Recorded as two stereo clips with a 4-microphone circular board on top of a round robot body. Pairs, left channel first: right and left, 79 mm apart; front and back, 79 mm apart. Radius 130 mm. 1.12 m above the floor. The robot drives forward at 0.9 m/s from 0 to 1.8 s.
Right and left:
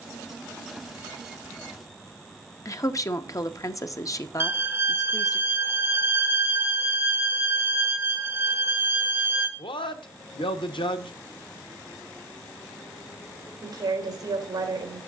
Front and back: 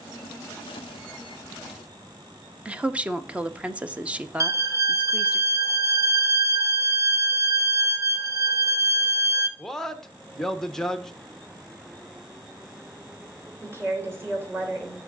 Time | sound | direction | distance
2.6 | a woman speaking | 110° right | 0.7 m
4.4 | a violin | 145° left | 1.0 m
9.6 | a man speaking | 85° right | 0.7 m
13.6 | a woman speaking | 125° left | 2.5 m